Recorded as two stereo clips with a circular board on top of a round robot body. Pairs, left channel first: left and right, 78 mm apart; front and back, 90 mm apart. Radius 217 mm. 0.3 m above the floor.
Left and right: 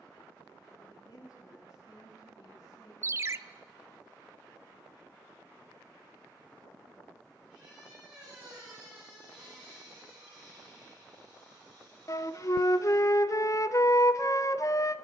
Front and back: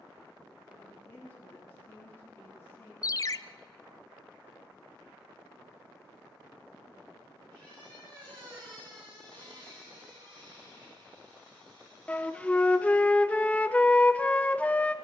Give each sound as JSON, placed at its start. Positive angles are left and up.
{"t": 0.8, "sound": "a woman speaking", "azimuth_deg": 60, "distance_m": 5.0}
{"t": 3.0, "sound": "a ringtone", "azimuth_deg": -40, "distance_m": 0.5}
{"t": 7.5, "sound": "a squeak", "azimuth_deg": -165, "distance_m": 7.5}
{"t": 12.1, "sound": "a flute", "azimuth_deg": 70, "distance_m": 0.6}